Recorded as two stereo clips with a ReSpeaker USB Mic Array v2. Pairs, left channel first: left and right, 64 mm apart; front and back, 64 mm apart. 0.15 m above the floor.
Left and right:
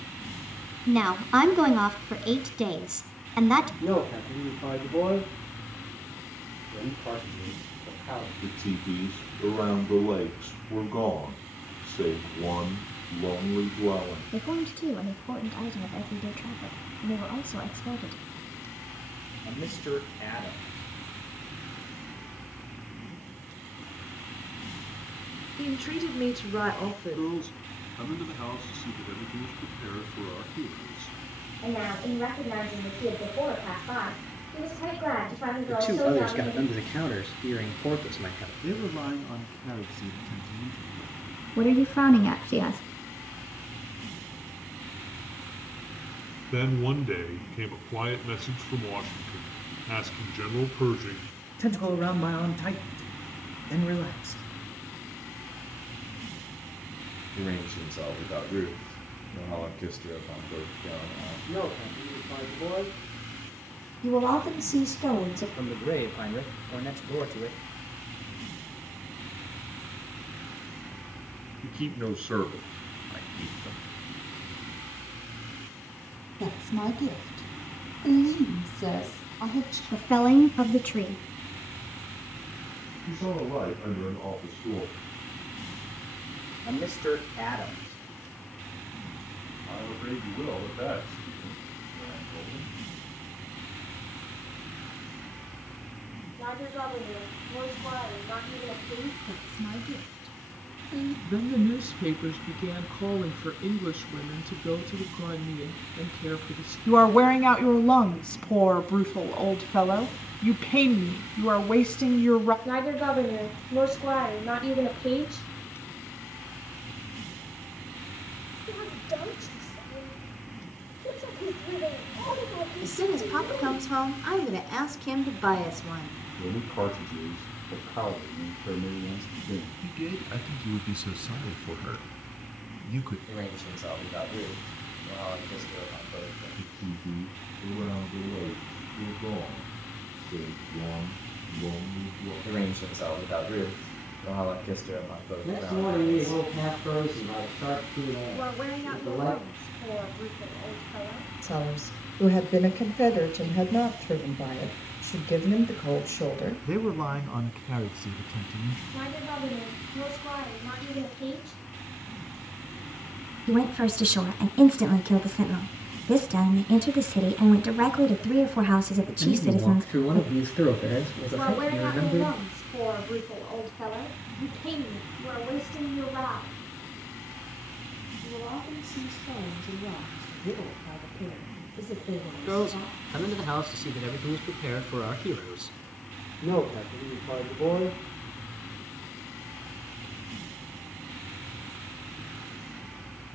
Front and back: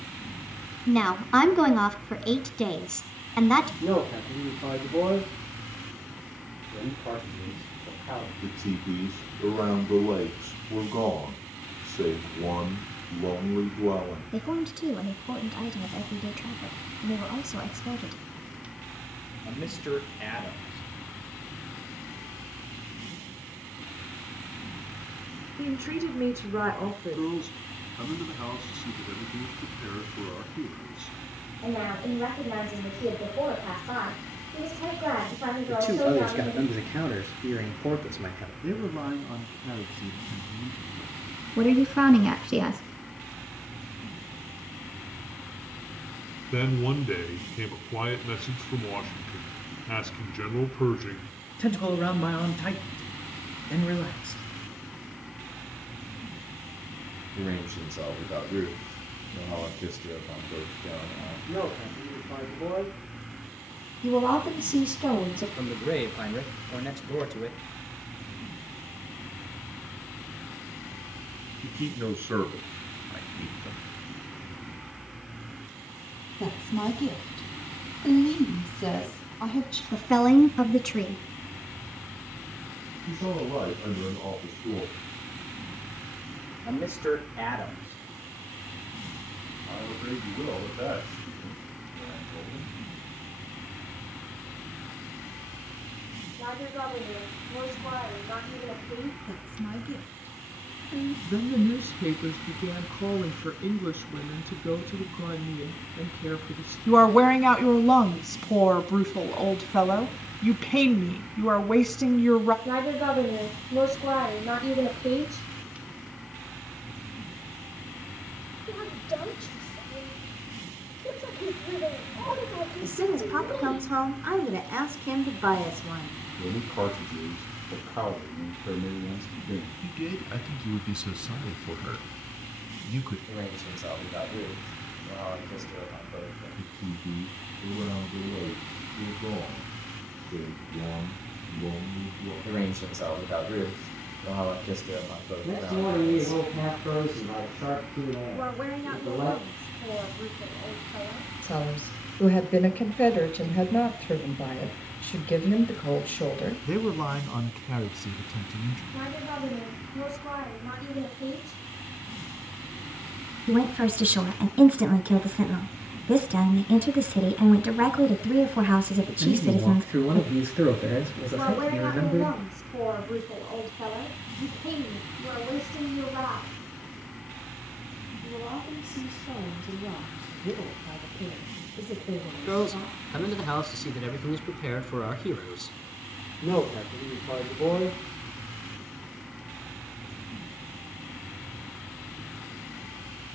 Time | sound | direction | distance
0.9 | a woman speaking | 45° right | 1.0 m
3.8 | a man speaking | 140° left | 5 m
6.7 | a man speaking | 175° right | 8 m
8.4 | a man speaking | 150° left | 5.5 m
14.3 | a woman speaking | 110° left | 1.2 m
19.4 | a man speaking | 100° left | 3 m
25.6 | a woman speaking | 175° right | 1.5 m
27.2 | a man speaking | 135° left | 1.8 m
31.6 | a woman speaking | 165° left | 6.5 m
35.7 | a man speaking | 160° left | 2 m
38.6 | a man speaking | 160° left | 1.4 m
41.6 | a woman speaking | 115° left | 1.3 m
46.5 | a man speaking | straight ahead | 1.3 m
51.6 | a man speaking | 65° left | 2.5 m
57.4 | a man speaking | 155° left | 2 m
61.5 | a man speaking | 140° left | 5.5 m
64.0 | a woman speaking | 120° left | 4.5 m
65.6 | a man speaking | 90° left | 2.5 m
71.6 | a man speaking | 160° right | 1.7 m
76.4 | a woman speaking | 75° left | 5.5 m
79.9 | a woman speaking | 75° left | 1.4 m
83.1 | a man speaking | 175° left | 8.5 m
86.7 | a man speaking | 130° left | 7 m
89.7 | a man speaking | 170° left | 8 m
96.4 | a woman speaking | 150° left | 6.5 m
99.3 | a woman speaking | 160° right | 1.8 m
101.2 | a woman speaking | 155° right | 1.8 m
106.9 | a woman speaking | 80° left | 1.0 m
112.7 | a woman speaking | 175° right | 6 m
118.7 | a woman speaking | 80° left | 6 m
122.8 | a woman speaking | straight behind | 1.9 m
126.4 | a man speaking | 125° left | 5.5 m
129.8 | a man speaking | 130° right | 1.2 m
133.3 | a man speaking | 170° left | 6 m
136.6 | a man speaking | 175° right | 4.5 m
142.4 | a man speaking | 150° left | 5.5 m
145.4 | a man speaking | straight behind | 6.5 m
148.3 | a woman speaking | 150° left | 2 m
151.4 | a woman speaking | 60° left | 3 m
156.7 | a man speaking | 100° right | 1.0 m
158.9 | a woman speaking | 175° right | 4.5 m
163.5 | a woman speaking | 145° right | 1.4 m
169.2 | a man speaking | 140° left | 2.5 m
171.3 | a woman speaking | straight behind | 6.5 m
178.2 | a woman speaking | 120° left | 6 m
182.4 | a man speaking | 65° right | 1.0 m
186.4 | a man speaking | 75° left | 4.5 m